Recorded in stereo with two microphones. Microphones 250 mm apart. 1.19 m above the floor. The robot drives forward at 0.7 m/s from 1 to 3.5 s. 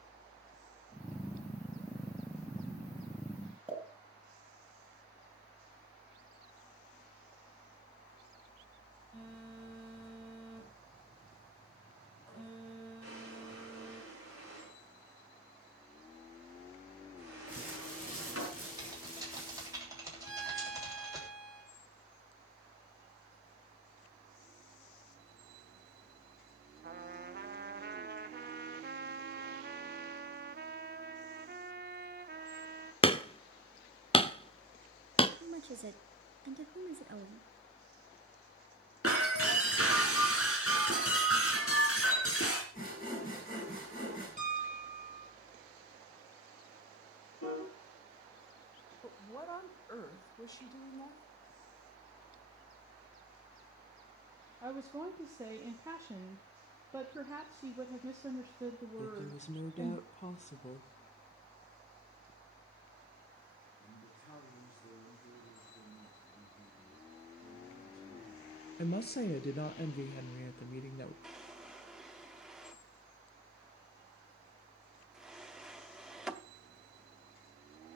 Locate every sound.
3.7 s a pop: 20° right (ahead or behind), 2.5 m
9.1 s a phone buzzing: 20° left (ahead or behind), 9 m
13.0 s a drawer: 60° left (ahead or behind), 4.5 m
17.5 s crumpling: 30° left (ahead or behind), 7.5 m
18.8 s typing on a keyboard: 15° right (ahead or behind), 3.5 m
20.2 s a violin: 40° left (ahead or behind), 9 m
26.8 s a trumpet: 40° right (ahead or behind), 0.5 m
33.0 s hammering: 20° left (ahead or behind), 0.5 m
35.4 s a woman speaking: 45° right (ahead or behind), 0.8 m
39.0 s breaking glass: 60° left (ahead or behind), 2 m
42.7 s sawing: 35° left (ahead or behind), 6 m
44.4 s a piano: 35° left (ahead or behind), 5.5 m
47.4 s a piano: 65° left (ahead or behind), 6 m
49.0 s a woman speaking: 15° left (ahead or behind), 1.5 m
54.6 s a woman speaking: 10° right (ahead or behind), 1.1 m
59.0 s a woman speaking: 25° left (ahead or behind), 1.0 m
63.8 s a man speaking: 30° left (ahead or behind), 3 m
68.8 s a woman speaking: 35° left (ahead or behind), 0.7 m
71.2 s a drawer: centre (ahead or behind), 0.7 m